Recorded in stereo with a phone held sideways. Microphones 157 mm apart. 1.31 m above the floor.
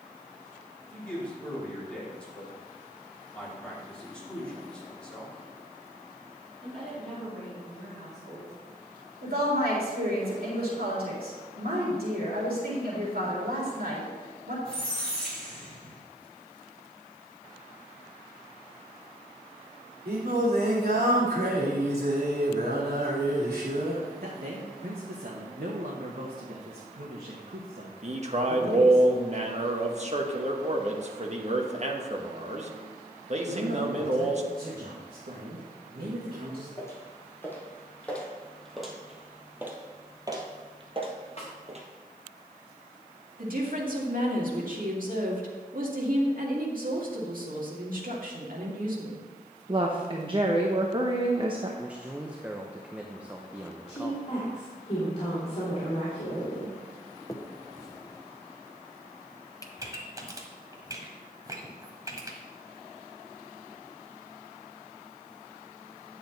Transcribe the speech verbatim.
He gives earlier dates, but I practice exclusions myself. And let it never rain in your household. With all my experience in English politics, my dear, I was thinking of your father last night. What? People think I'm crazy, but I really should. That day, Prince Vasella no longer boasted of his protege Kutza. He tried all manner of circular orbits for the Earth and for Mars, placing them in all... Sir John explained, name of the Countess... The difference of manners which he observed was to him an inexhaustible source of instruction and amusement. Fluff and Jerry were hurrying as fast as Julian Sparrow to commit himself beyond the call. T X, he went on somewhat immaculately.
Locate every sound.
0.9 s a man speaking: 5° left (ahead or behind), 3.5 m
6.6 s a woman speaking: centre (ahead or behind), 3.5 m
9.2 s a woman speaking: 75° right (ahead or behind), 4 m
14.7 s a squeak: 5° left (ahead or behind), 4 m
20.1 s singing: 85° right, 2.5 m
24.2 s a man speaking: 70° right (ahead or behind), 1.2 m
28.0 s a man speaking: 50° right (ahead or behind), 1.2 m
33.4 s a man speaking: 75° right (ahead or behind), 1.8 m
36.8 s footsteps: 15° left (ahead or behind), 3 m; by 41.9 s 50° right (ahead or behind), 1.8 m
41.4 s a snare drum: 40° left (ahead or behind), 2.5 m
43.4 s a woman speaking: 65° right (ahead or behind), 2 m
49.7 s a woman speaking: 35° right (ahead or behind), 0.8 m
51.8 s a man speaking: 10° right (ahead or behind), 0.7 m
53.9 s a woman speaking: 40° left (ahead or behind), 3 m
57.3 s a finger snap: 20° left (ahead or behind), 0.8 m
59.8 s a pop: 25° right (ahead or behind), 1.4 m